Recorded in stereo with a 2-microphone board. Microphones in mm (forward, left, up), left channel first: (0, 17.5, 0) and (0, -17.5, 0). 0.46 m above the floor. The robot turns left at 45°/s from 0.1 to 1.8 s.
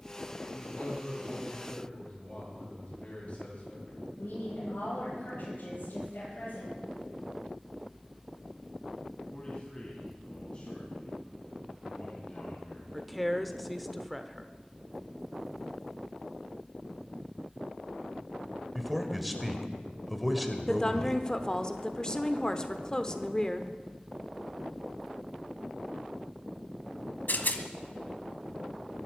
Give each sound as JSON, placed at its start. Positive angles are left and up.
{"t": 0.5, "sound": "a man speaking", "azimuth_deg": 105, "distance_m": 9.0}
{"t": 4.2, "sound": "a woman speaking", "side_deg": 75, "distance_m": 8.5}
{"t": 9.3, "sound": "a man speaking", "side_deg": 35, "distance_m": 3.0}
{"t": 12.9, "sound": "a woman speaking", "side_deg": 0, "distance_m": 1.1}
{"t": 18.8, "sound": "a man speaking", "side_deg": 0, "distance_m": 1.7}
{"t": 20.7, "sound": "a woman speaking", "side_deg": 20, "distance_m": 1.0}
{"t": 27.3, "sound": "a rattle", "side_deg": 70, "distance_m": 1.1}